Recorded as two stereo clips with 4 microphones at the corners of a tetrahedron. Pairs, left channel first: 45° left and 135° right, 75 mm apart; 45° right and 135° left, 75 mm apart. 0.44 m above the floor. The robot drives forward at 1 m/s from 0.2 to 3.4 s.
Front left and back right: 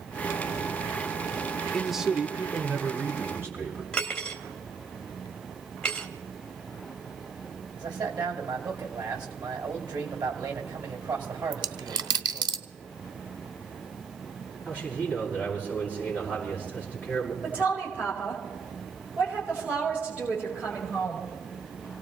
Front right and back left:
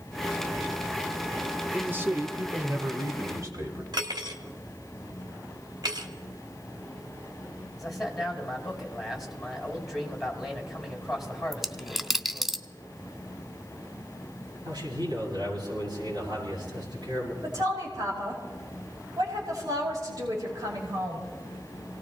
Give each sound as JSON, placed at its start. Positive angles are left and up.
{"t": 1.7, "sound": "a man speaking", "azimuth_deg": 115, "distance_m": 0.7}
{"t": 3.9, "sound": "cutlery clinking", "azimuth_deg": 125, "distance_m": 1.1}
{"t": 7.8, "sound": "a man speaking", "azimuth_deg": -135, "distance_m": 2.5}
{"t": 11.5, "sound": "a dropped coin", "azimuth_deg": -135, "distance_m": 0.6}
{"t": 14.7, "sound": "a man speaking", "azimuth_deg": 155, "distance_m": 6.5}
{"t": 17.4, "sound": "a woman speaking", "azimuth_deg": 160, "distance_m": 3.0}